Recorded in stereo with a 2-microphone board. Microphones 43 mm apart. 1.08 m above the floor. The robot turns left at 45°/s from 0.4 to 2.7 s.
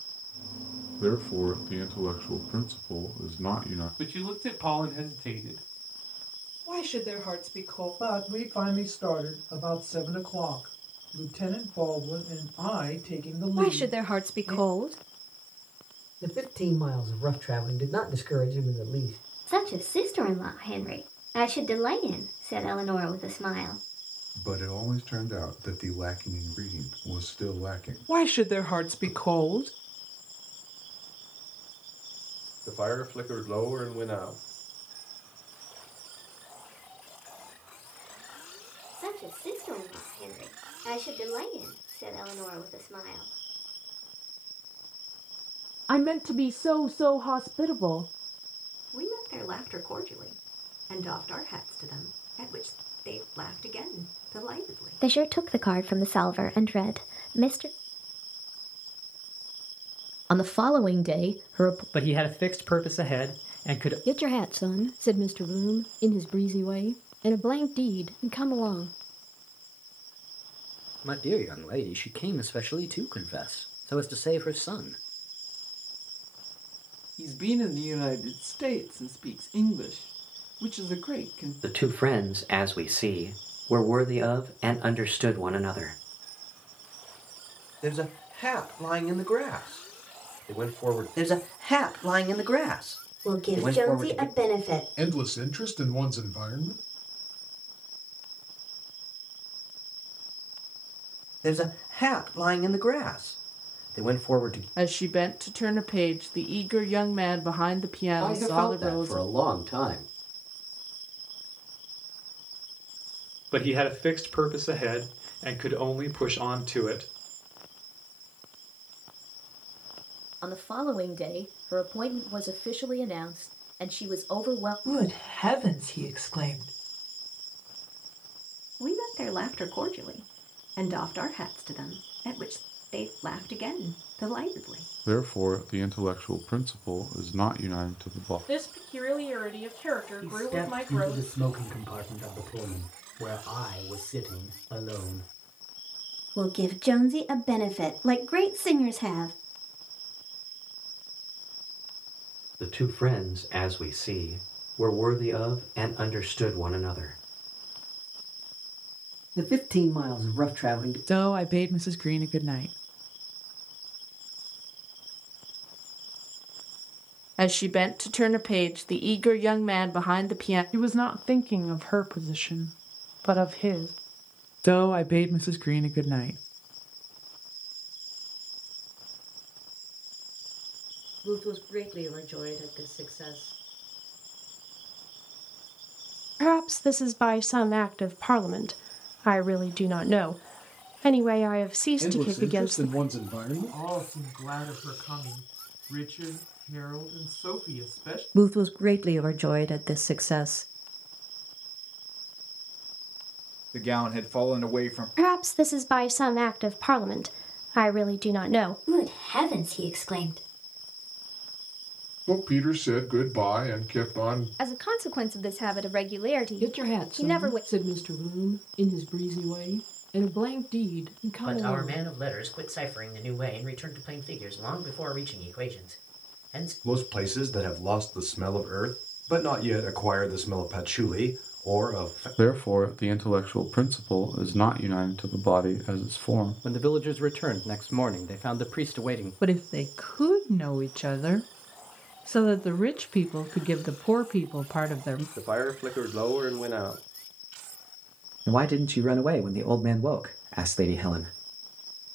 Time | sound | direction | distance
1.0 | a man speaking | 170° right | 1.1 m
4.0 | a man speaking | 30° right (ahead or behind) | 1.8 m
6.7 | a woman speaking | 10° left (ahead or behind) | 3.5 m
8.0 | a woman speaking | 35° left (ahead or behind) | 3 m
13.6 | a woman speaking | 30° right (ahead or behind) | 0.7 m
16.2 | a man speaking | 5° left (ahead or behind) | 4 m
19.5 | a woman speaking | 20° left (ahead or behind) | 2.5 m
24.4 | a man speaking | 10° left (ahead or behind) | 2 m
28.1 | a woman speaking | 40° left (ahead or behind) | 0.9 m
32.7 | a man speaking | 5° left (ahead or behind) | 3.5 m
39.0 | a woman speaking | 10° right (ahead or behind) | 4 m
45.9 | a woman speaking | 30° right (ahead or behind) | 0.6 m
48.9 | a woman speaking | 35° left (ahead or behind) | 3 m
55.0 | a woman speaking | 30° left (ahead or behind) | 0.6 m
60.3 | a woman speaking | 15° right (ahead or behind) | 0.6 m
61.9 | a man speaking | 50° left (ahead or behind) | 1.1 m
64.1 | a woman speaking | 30° left (ahead or behind) | 0.5 m
71.0 | a man speaking | 45° left (ahead or behind) | 1.0 m
77.2 | a woman speaking | 10° right (ahead or behind) | 2 m
81.6 | a man speaking | 40° right (ahead or behind) | 1.4 m
87.8 | a man speaking | 15° left (ahead or behind) | 2.5 m
91.2 | a man speaking | 5° left (ahead or behind) | 1.8 m
93.2 | a woman speaking | 5° left (ahead or behind) | 4 m
95.0 | a man speaking | 15° left (ahead or behind) | 1.8 m
101.4 | a man speaking | 70° left (ahead or behind) | 1.7 m
104.8 | a woman speaking | centre (ahead or behind) | 0.6 m
108.2 | a man speaking | 10° right (ahead or behind) | 2.5 m
113.5 | a man speaking | 25° right (ahead or behind) | 1.7 m
120.4 | a woman speaking | 35° right (ahead or behind) | 1.5 m
124.8 | a woman speaking | 30° left (ahead or behind) | 3.5 m
128.8 | a woman speaking | 25° left (ahead or behind) | 1.6 m
135.1 | a man speaking | 30° left (ahead or behind) | 0.6 m
138.5 | a woman speaking | 10° left (ahead or behind) | 3.5 m
140.2 | a man speaking | 30° left (ahead or behind) | 4 m
146.4 | a woman speaking | centre (ahead or behind) | 1.5 m
152.6 | a man speaking | 20° left (ahead or behind) | 2.0 m
159.4 | a man speaking | 40° right (ahead or behind) | 1.9 m
161.1 | a woman speaking | 5° left (ahead or behind) | 0.6 m
167.4 | a woman speaking | 10° left (ahead or behind) | 0.8 m
170.7 | a woman speaking | 20° right (ahead or behind) | 0.8 m
174.6 | a woman speaking | 40° left (ahead or behind) | 0.7 m
181.2 | a woman speaking | 30° left (ahead or behind) | 4 m
186.4 | a woman speaking | 20° left (ahead or behind) | 0.7 m
192.0 | a man speaking | 30° left (ahead or behind) | 1.2 m
193.7 | a woman speaking | 40° left (ahead or behind) | 2.5 m
198.3 | a woman speaking | 60° right (ahead or behind) | 0.6 m
203.7 | a man speaking | 10° left (ahead or behind) | 1.5 m
205.2 | a woman speaking | 5° left (ahead or behind) | 0.7 m
208.9 | a woman speaking | centre (ahead or behind) | 3.5 m
212.3 | a man speaking | centre (ahead or behind) | 2.5 m
214.6 | a woman speaking | 5° left (ahead or behind) | 0.9 m
216.6 | a woman speaking | 30° left (ahead or behind) | 1.4 m
221.4 | a man speaking | 10° right (ahead or behind) | 4 m
226.8 | a man speaking | 20° right (ahead or behind) | 2.5 m
232.4 | a man speaking | 45° left (ahead or behind) | 1.1 m
236.6 | a man speaking | 40° left (ahead or behind) | 1.0 m
239.4 | a woman speaking | 25° left (ahead or behind) | 0.9 m
245.4 | a man speaking | 45° right (ahead or behind) | 1.1 m
248.5 | a man speaking | 65° right (ahead or behind) | 0.8 m